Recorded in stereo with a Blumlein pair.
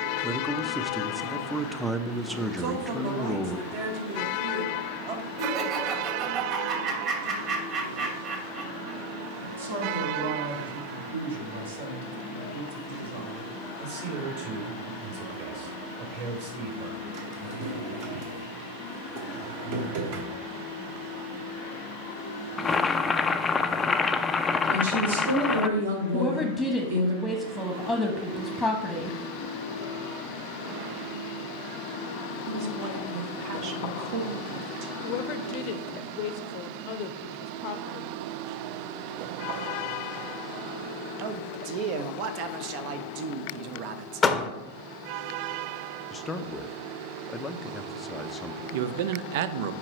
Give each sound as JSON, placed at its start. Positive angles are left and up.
{"t": 0.2, "sound": "a man speaking", "azimuth_deg": -5, "distance_m": 0.6}
{"t": 2.6, "sound": "a woman speaking", "azimuth_deg": -45, "distance_m": 1.5}
{"t": 5.4, "sound": "laughter", "azimuth_deg": -40, "distance_m": 2.0}
{"t": 9.4, "sound": "a man speaking", "azimuth_deg": -65, "distance_m": 2.0}
{"t": 13.8, "sound": "a man speaking", "azimuth_deg": -55, "distance_m": 3.0}
{"t": 17.1, "sound": "a drawer", "azimuth_deg": -55, "distance_m": 1.9}
{"t": 22.6, "sound": "boiling", "azimuth_deg": 15, "distance_m": 0.5}
{"t": 24.7, "sound": "a woman speaking", "azimuth_deg": -65, "distance_m": 2.5}
{"t": 26.1, "sound": "a woman speaking", "azimuth_deg": 5, "distance_m": 1.1}
{"t": 32.5, "sound": "a woman speaking", "azimuth_deg": -45, "distance_m": 1.3}
{"t": 35.0, "sound": "a woman speaking", "azimuth_deg": 45, "distance_m": 0.8}
{"t": 41.2, "sound": "a man speaking", "azimuth_deg": -45, "distance_m": 0.7}
{"t": 44.2, "sound": "a door slam", "azimuth_deg": 15, "distance_m": 0.8}
{"t": 46.1, "sound": "a man speaking", "azimuth_deg": 15, "distance_m": 0.6}
{"t": 48.7, "sound": "a man speaking", "azimuth_deg": -50, "distance_m": 0.5}